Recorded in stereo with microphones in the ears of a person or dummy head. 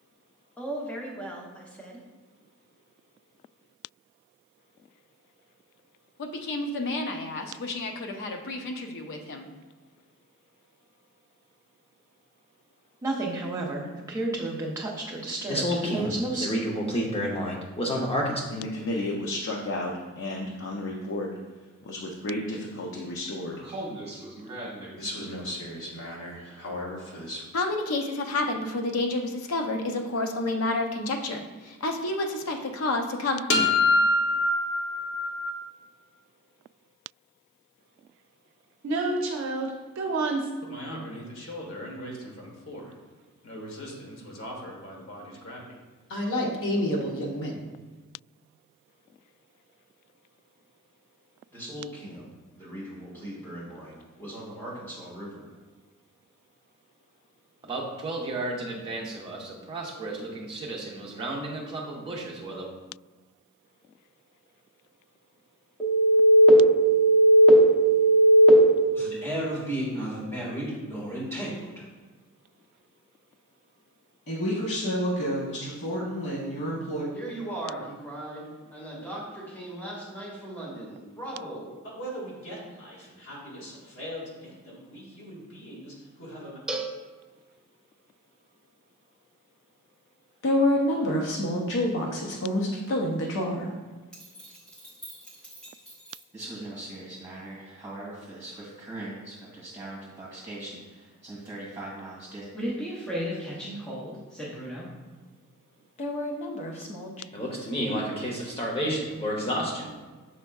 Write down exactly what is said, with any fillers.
"Oh, very well," I said. "What became of the man?" I asked, wishing I could have had a brief interview with him. Nothing, however, appeared to have been touched or disturbed. This old case, no the readable plea bear in mind, was on the Arkansas Navy Committee. It was struck out, and on the report was with great difficulty restored. Coldness was maddening. This was no serious matter. However, for this... How many cases have happened before the danger was discovered is, of course, only a matter of conjecture, as few would suspect the cause to come... No, child. Go on. Put my arm beneath his shoulder and raised him from the floor. No resistance was offered by the body's gravity. I like amiable young men. This old camp, the reader will please bear in mind, was on the Arkansas River. About twelve yards in advance of us, a prosperous-looking citizen was rounding a clump of bushes while the... with an air of being neither married nor entangled. A week or so ago, Mister Thornton Lynn, your employer... Here you are, he cried, and that doctor came last night from London. Bravo! But whether we get life and happiness or fail to get them, we human beings who have a... There were a number of small jewel boxes almost filling the drawer. This was no serious matter. However, for the swift current swept us down to Buck Station, some thirty-five miles distant. Would it be afraid of catching cold? Said Bruno. There were a number of small... It looks to me like a case of starvation or exhaustion.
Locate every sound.
0.6 s a woman speaking: 5° left (ahead or behind), 0.6 m
6.2 s a woman speaking: 65° left (ahead or behind), 0.5 m
13.0 s a woman speaking: 20° right (ahead or behind), 0.6 m
15.5 s a man speaking: 25° left (ahead or behind), 0.6 m
18.5 s a man speaking: 75° left (ahead or behind), 0.5 m
23.5 s a man speaking: 35° right (ahead or behind), 1.2 m
25.0 s a man speaking: 65° left (ahead or behind), 1.2 m
27.5 s a woman speaking: 80° left, 0.6 m
33.5 s a guitar: 70° left (ahead or behind), 0.7 m
38.8 s a woman speaking: 70° right (ahead or behind), 0.6 m
40.6 s a man speaking: 85° left, 1.2 m
46.1 s a man speaking: 65° left (ahead or behind), 0.9 m
51.5 s a man speaking: 10° left (ahead or behind), 1.9 m
57.6 s a man speaking: 30° right (ahead or behind), 0.6 m
65.8 s an alarm: centre (ahead or behind), 0.8 m
68.9 s a man speaking: 10° left (ahead or behind), 1.5 m
74.3 s a woman speaking: 55° left (ahead or behind), 1.0 m
77.1 s a man speaking: 5° left (ahead or behind), 1.2 m
81.8 s a man speaking: 70° left (ahead or behind), 1.7 m
86.7 s a cowbell: centre (ahead or behind), 0.5 m
90.4 s a woman speaking: 60° left (ahead or behind), 0.6 m
94.1 s keys jangling: 5° left (ahead or behind), 0.6 m
96.3 s a man speaking: 20° right (ahead or behind), 1.9 m
102.5 s a man speaking: centre (ahead or behind), 0.7 m
106.0 s a woman speaking: 35° left (ahead or behind), 0.6 m
107.3 s a man speaking: 25° left (ahead or behind), 0.8 m